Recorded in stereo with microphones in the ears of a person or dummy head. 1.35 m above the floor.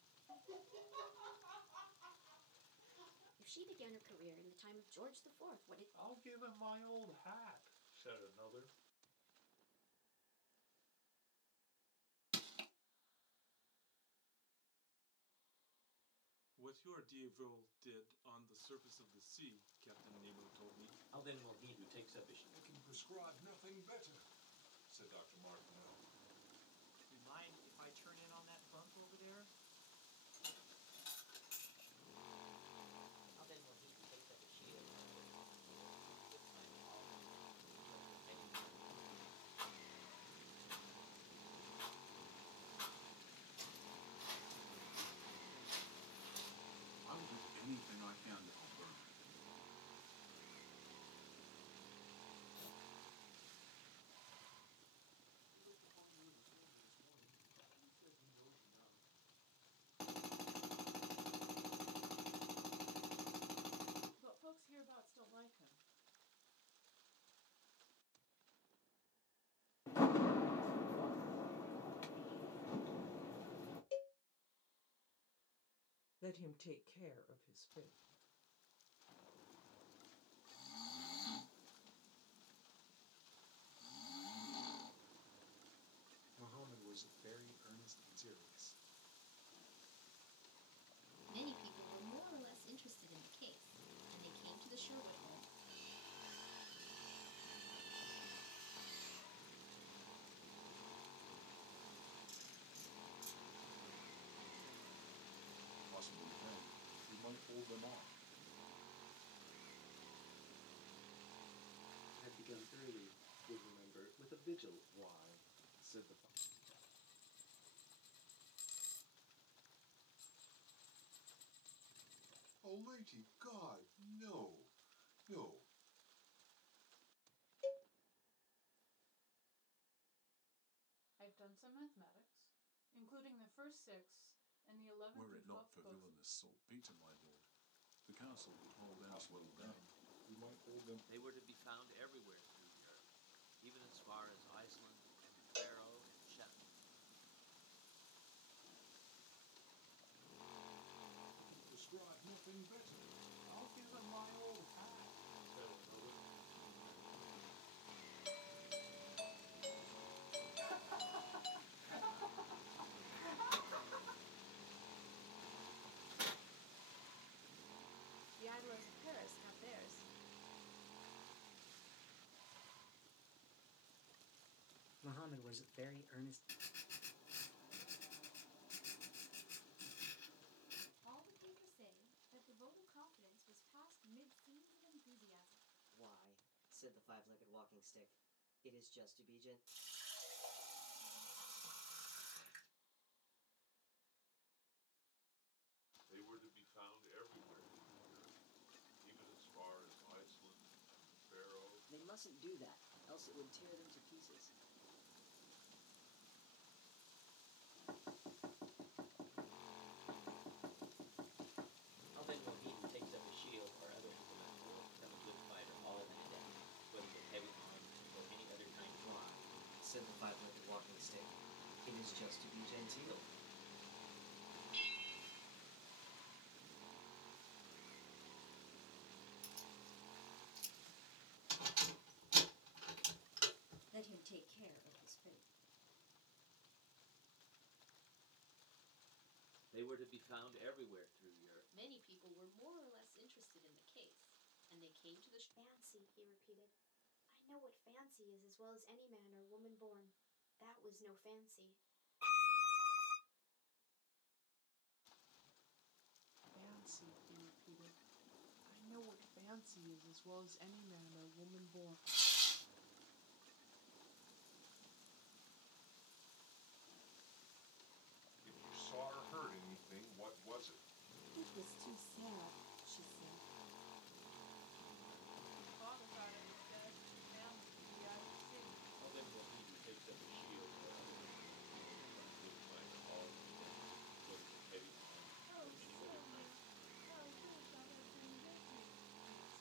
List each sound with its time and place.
0.3 s laughter: 10° right (ahead or behind), 0.7 m; by 3.3 s 40° right (ahead or behind), 1.8 m
3.4 s a woman speaking: 40° right (ahead or behind), 1.0 m
5.9 s a man speaking: 35° right (ahead or behind), 1.5 m
12.3 s crushing: 35° right (ahead or behind), 1.0 m
16.6 s a man speaking: 80° right, 1.0 m
21.1 s a man speaking: 45° right (ahead or behind), 3 m
22.5 s a man speaking: 45° right (ahead or behind), 3 m
27.1 s a man speaking: 85° right, 1.0 m
30.3 s a dropped coin: 25° left (ahead or behind), 1.4 m
33.4 s a man speaking: 5° right (ahead or behind), 1.6 m
38.5 s a rattle: 15° left (ahead or behind), 1.0 m
43.6 s footsteps: 20° right (ahead or behind), 2 m; by 46.6 s 55° right (ahead or behind), 2.5 m
47.0 s a man speaking: 85° right, 1.6 m
52.5 s tearing paper: 30° left (ahead or behind), 0.9 m
55.5 s a man speaking: 50° right (ahead or behind), 2.5 m
60.0 s a drill: 5° right (ahead or behind), 1.1 m
64.2 s a woman speaking: 30° right (ahead or behind), 1.8 m
69.9 s a door slam: 20° left (ahead or behind), 0.5 m
73.9 s a cowbell: 30° left (ahead or behind), 0.7 m
76.2 s a woman speaking: 35° left (ahead or behind), 0.7 m
80.5 s snoring: 20° left (ahead or behind), 0.6 m
86.4 s a man speaking: 25° right (ahead or behind), 0.8 m
91.3 s a woman speaking: 65° right (ahead or behind), 2 m
95.6 s cutlery clinking: 50° right (ahead or behind), 0.6 m
102.3 s cutlery clinking: 50° right (ahead or behind), 2.5 m
105.9 s a man speaking: 75° right (ahead or behind), 1.1 m
112.1 s a man speaking: 15° left (ahead or behind), 1.9 m
114.9 s a man speaking: 30° right (ahead or behind), 0.9 m
116.4 s dishes clattering: 45° left (ahead or behind), 0.9 m
122.6 s a man speaking: 80° right, 1.4 m
127.6 s a cowbell: 15° left (ahead or behind), 1.0 m
131.2 s a woman speaking: 5° right (ahead or behind), 1.8 m
135.1 s a man speaking: 70° right (ahead or behind), 0.7 m
139.1 s a man speaking: 60° right (ahead or behind), 1.4 m
141.1 s a man speaking: 65° right (ahead or behind), 0.6 m
145.6 s a cowbell: 80° right, 1.8 m
151.3 s a man speaking: 55° right (ahead or behind), 1.3 m
153.4 s a man speaking: 60° right (ahead or behind), 1.1 m
158.2 s a doorbell: 10° right (ahead or behind), 0.6 m
160.6 s laughter: 40° right (ahead or behind), 1.7 m
163.1 s a door slam: 45° right (ahead or behind), 1.2 m
168.4 s a woman speaking: 30° right (ahead or behind), 0.6 m
175.0 s a man speaking: 10° left (ahead or behind), 0.8 m
176.5 s writing: 10° left (ahead or behind), 1.0 m
181.0 s a woman speaking: 40° right (ahead or behind), 2 m
185.9 s a man speaking: 80° right, 1.4 m
189.7 s a running tap: 65° right (ahead or behind), 1.7 m
196.1 s a man speaking: 15° right (ahead or behind), 2 m
201.9 s a man speaking: 15° left (ahead or behind), 0.6 m
207.9 s knocking: 10° right (ahead or behind), 1.2 m
212.2 s a man speaking: 30° right (ahead or behind), 1.7 m
219.0 s a man speaking: 60° right (ahead or behind), 1.5 m
224.7 s a bell: centre (ahead or behind), 0.5 m
229.4 s keys jangling: 80° right, 2 m
233.9 s a woman speaking: 65° right (ahead or behind), 1.8 m
239.7 s a man speaking: 60° right (ahead or behind), 1.4 m
241.7 s a woman speaking: 20° right (ahead or behind), 1.2 m
245.6 s a woman speaking: 5° right (ahead or behind), 1.9 m
252.2 s a violin: 5° right (ahead or behind), 1.2 m
256.6 s a woman speaking: 15° right (ahead or behind), 0.7 m
262.1 s tearing paper: 40° right (ahead or behind), 1.5 m
268.4 s a man speaking: 10° left (ahead or behind), 2 m
271.4 s a woman speaking: 60° right (ahead or behind), 1.4 m
275.8 s a woman speaking: 40° right (ahead or behind), 1.0 m
279.0 s a man speaking: 25° right (ahead or behind), 0.7 m
285.5 s a woman speaking: 35° right (ahead or behind), 1.0 m